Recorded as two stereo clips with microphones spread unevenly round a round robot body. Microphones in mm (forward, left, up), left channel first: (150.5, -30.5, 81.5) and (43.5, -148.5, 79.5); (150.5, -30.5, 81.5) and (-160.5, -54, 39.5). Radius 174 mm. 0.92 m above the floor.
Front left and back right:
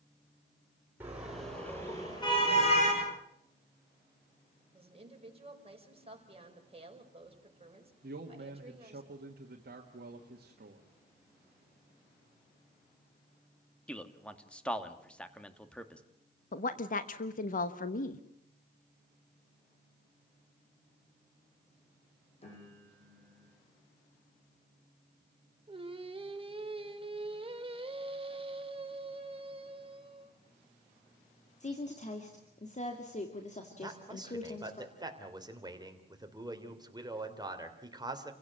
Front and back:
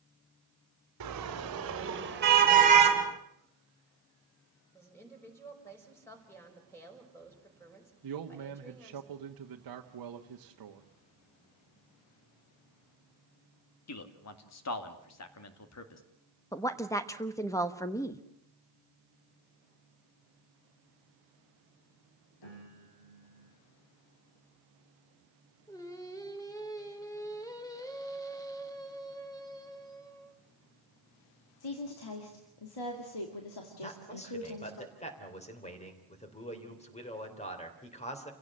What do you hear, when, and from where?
1.0 s a car horn: 145° left, 2.5 m; by 3.0 s 110° left, 2.5 m
4.7 s a woman speaking: 80° right, 5 m
8.0 s a man speaking: 170° right, 1.3 m
13.9 s a man speaking: 35° right, 2.5 m
16.5 s a woman speaking: 90° left, 1.0 m
22.4 s a piano: straight ahead, 10 m
25.7 s singing: 75° right, 2.5 m
31.6 s a woman speaking: 5° left, 2.5 m
33.8 s a man speaking: 65° right, 3.5 m